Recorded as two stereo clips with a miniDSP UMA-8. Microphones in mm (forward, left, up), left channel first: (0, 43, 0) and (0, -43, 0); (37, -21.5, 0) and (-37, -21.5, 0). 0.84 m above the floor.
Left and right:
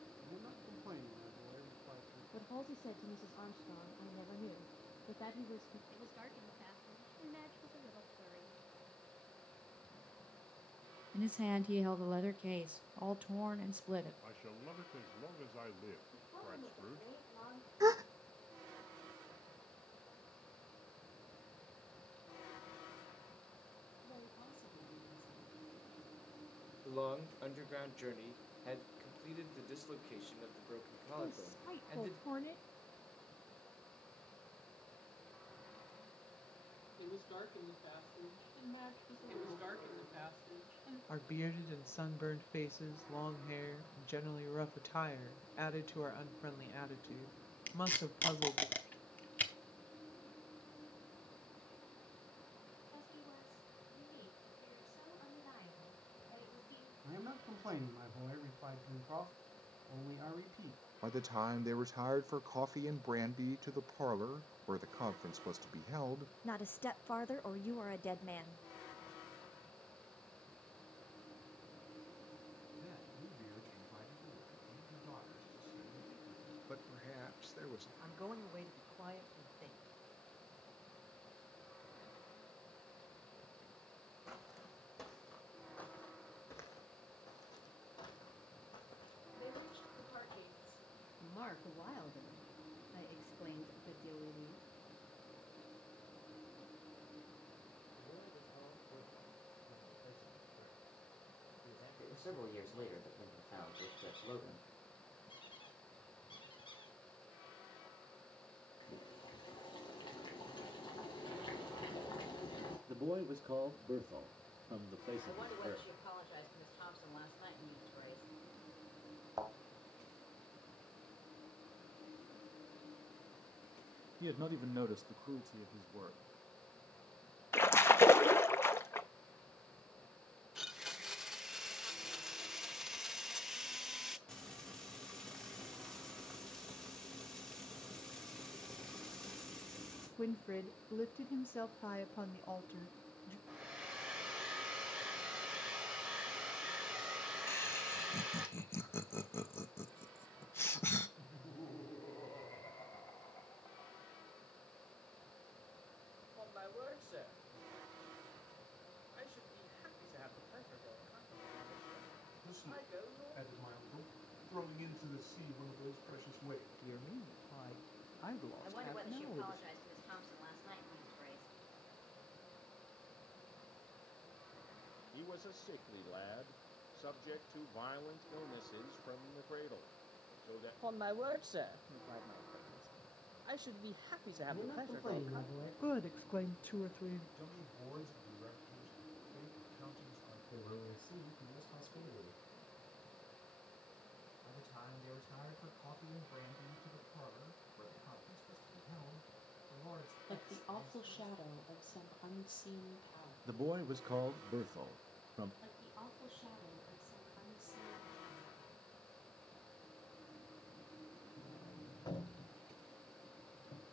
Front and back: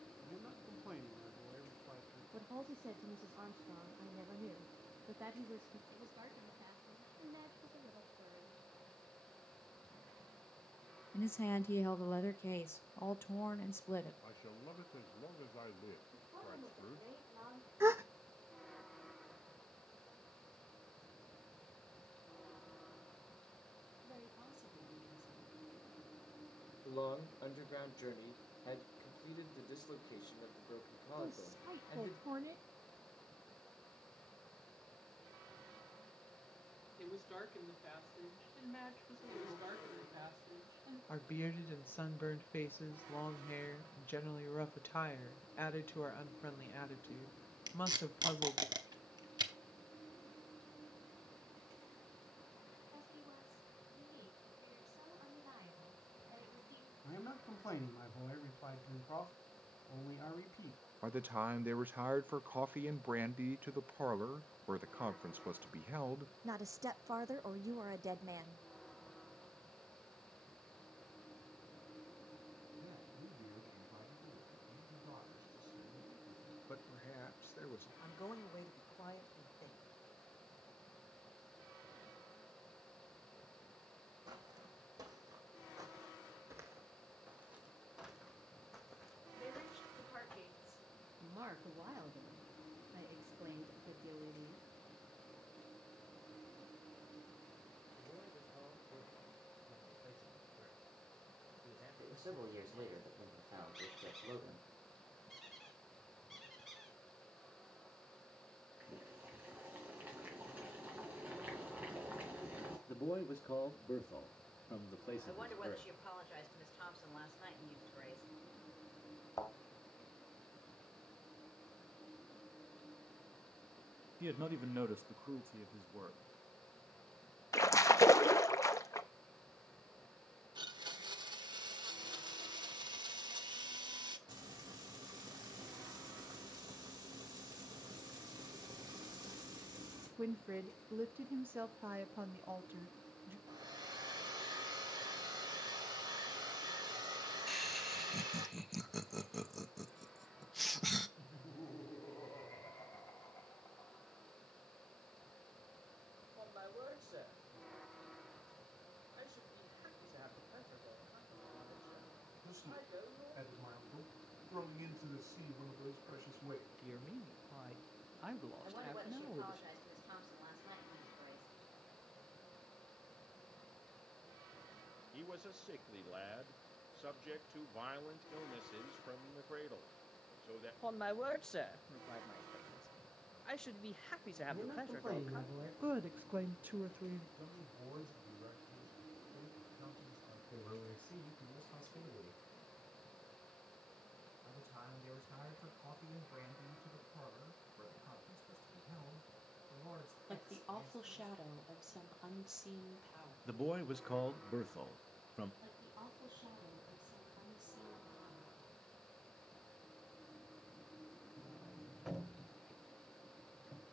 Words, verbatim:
You're not complaining, my boy. Replied Trent. What Halsey said to Missus Armstrong, I never knew. But that he was... It was dark in the castle, and Ned was a little flurried. In his hand he held a leather case, all torn and split. I shall love it as long as I live, cried Scrooge. The long underground journey had completed the dislocation of the broken collarbone. Oh, spiteful the... hornet! It was dark in the passage, and Madge was a little dark in the passage. Our bearded and sunburned faces, long hair, and generally rough attire, added to our unfriendly attitude, must have puzzled. I am not complaining, my boy, replied Pencroft, only I repeat. By the time they retired for coffee and brandy to the parlour, where the conference was to be held... Not a step farther, or you are a dead man. Yes, Bluebeard invited the wife and daughter to see. But perhaps there was... I'm going away to be quiet and think. Mark Wilder, I exclaimed a good deal relieved. It was several years later that Lincoln found with Judge Logan. The boy was called Berthold, from the place of his birth. I wonder whether she apologized to Miss Thompson last night when he was raised. He had not even noticed the cruelty of his word. Winfried lifted himself high upon the altar. Added my uncle, throwing into the sea one of those precious waves. Dear me, why, I've lost half an hour. I wonder whether she apologized to Miss Thompson last night when he was raised. He was a sickly lad, subject to violent illnesses from the cradle. So that... Upon my word, sir, replied my acquaintance, I should be happy to have You're the pleasure of your company. Good, exclaimed two or three. From the boards of directors of the mountains of the lower sea to most hospitably. By the time they retired for coffee and brandy to the parlor where the conference was to be held, the Lords like the awful shadow of some unseen power. The boy was called Berthold, from like the awful shadow of some unseen power.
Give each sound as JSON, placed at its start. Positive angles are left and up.
{"t": 0.2, "sound": "a man speaking", "azimuth_deg": -105, "distance_m": 1.2}
{"t": 2.3, "sound": "a woman speaking", "azimuth_deg": 125, "distance_m": 1.0}
{"t": 5.9, "sound": "a woman speaking", "azimuth_deg": -165, "distance_m": 1.6}
{"t": 11.1, "sound": "a woman speaking", "azimuth_deg": -25, "distance_m": 0.7}
{"t": 14.2, "sound": "a man speaking", "azimuth_deg": 0, "distance_m": 0.6}
{"t": 16.1, "sound": "a woman speaking", "azimuth_deg": 135, "distance_m": 4.0}
{"t": 17.8, "sound": "a gasp", "azimuth_deg": -130, "distance_m": 0.7}
{"t": 24.0, "sound": "a woman speaking", "azimuth_deg": 100, "distance_m": 2.0}
{"t": 26.9, "sound": "a man speaking", "azimuth_deg": 0, "distance_m": 1.1}
{"t": 31.2, "sound": "a woman speaking", "azimuth_deg": 145, "distance_m": 0.5}
{"t": 37.0, "sound": "a woman speaking", "azimuth_deg": 85, "distance_m": 3.0}
{"t": 39.3, "sound": "a woman speaking", "azimuth_deg": -165, "distance_m": 3.0}
{"t": 41.1, "sound": "a woman speaking", "azimuth_deg": 45, "distance_m": 0.9}
{"t": 47.7, "sound": "tape being pulled", "azimuth_deg": 160, "distance_m": 0.9}
{"t": 52.9, "sound": "a woman speaking", "azimuth_deg": 140, "distance_m": 6.5}
{"t": 57.0, "sound": "a man speaking", "azimuth_deg": -40, "distance_m": 1.6}
{"t": 61.0, "sound": "a man speaking", "azimuth_deg": -120, "distance_m": 0.6}
{"t": 66.4, "sound": "a woman speaking", "azimuth_deg": 150, "distance_m": 0.5}
{"t": 72.8, "sound": "a man speaking", "azimuth_deg": -170, "distance_m": 4.5}
{"t": 76.7, "sound": "a man speaking", "azimuth_deg": 0, "distance_m": 0.6}
{"t": 78.0, "sound": "a man speaking", "azimuth_deg": -15, "distance_m": 1.4}
{"t": 84.3, "sound": "footsteps", "azimuth_deg": -175, "distance_m": 2.0}
{"t": 89.3, "sound": "a woman speaking", "azimuth_deg": 95, "distance_m": 4.0}
{"t": 91.2, "sound": "a woman speaking", "azimuth_deg": 140, "distance_m": 1.5}
{"t": 98.0, "sound": "a man speaking", "azimuth_deg": 105, "distance_m": 3.0}
{"t": 102.0, "sound": "a man speaking", "azimuth_deg": 150, "distance_m": 1.9}
{"t": 103.7, "sound": "a squeak", "azimuth_deg": 90, "distance_m": 4.0}
{"t": 108.8, "sound": "boiling", "azimuth_deg": 115, "distance_m": 3.5}
{"t": 112.9, "sound": "a man speaking", "azimuth_deg": -50, "distance_m": 1.1}
{"t": 115.3, "sound": "a woman speaking", "azimuth_deg": 80, "distance_m": 3.0}
{"t": 119.4, "sound": "a thud", "azimuth_deg": -45, "distance_m": 1.5}
{"t": 124.2, "sound": "a man speaking", "azimuth_deg": -125, "distance_m": 0.8}
{"t": 127.5, "sound": "a splash", "azimuth_deg": 35, "distance_m": 0.5}
{"t": 130.6, "sound": "a blender", "azimuth_deg": -175, "distance_m": 0.7}
{"t": 134.3, "sound": "frying", "azimuth_deg": 175, "distance_m": 2.5}
{"t": 140.2, "sound": "a woman speaking", "azimuth_deg": 140, "distance_m": 1.0}
{"t": 143.5, "sound": "a hair dryer", "azimuth_deg": -175, "distance_m": 4.0}
{"t": 147.5, "sound": "laughter", "azimuth_deg": 85, "distance_m": 0.8}
{"t": 151.2, "sound": "laughter", "azimuth_deg": 45, "distance_m": 1.6}
{"t": 156.4, "sound": "a man speaking", "azimuth_deg": -165, "distance_m": 3.0}
{"t": 162.4, "sound": "a man speaking", "azimuth_deg": 140, "distance_m": 6.5}
{"t": 166.8, "sound": "a man speaking", "azimuth_deg": 105, "distance_m": 0.6}
{"t": 168.6, "sound": "a woman speaking", "azimuth_deg": 170, "distance_m": 4.0}
{"t": 175.1, "sound": "a man speaking", "azimuth_deg": 105, "distance_m": 0.8}
{"t": 180.8, "sound": "a man speaking", "azimuth_deg": -80, "distance_m": 0.6}
{"t": 184.5, "sound": "a man speaking", "azimuth_deg": 125, "distance_m": 2.5}
{"t": 185.8, "sound": "a woman speaking", "azimuth_deg": 140, "distance_m": 0.6}
{"t": 187.4, "sound": "a man speaking", "azimuth_deg": 180, "distance_m": 5.0}
{"t": 190.5, "sound": "a man speaking", "azimuth_deg": 75, "distance_m": 3.5}
{"t": 194.4, "sound": "a man speaking", "azimuth_deg": 125, "distance_m": 6.5}
{"t": 200.3, "sound": "a woman speaking", "azimuth_deg": 100, "distance_m": 2.5}
{"t": 203.4, "sound": "a man speaking", "azimuth_deg": -85, "distance_m": 0.7}
{"t": 205.6, "sound": "a woman speaking", "azimuth_deg": -170, "distance_m": 3.5}
{"t": 211.4, "sound": "a sliding door", "azimuth_deg": 90, "distance_m": 0.8}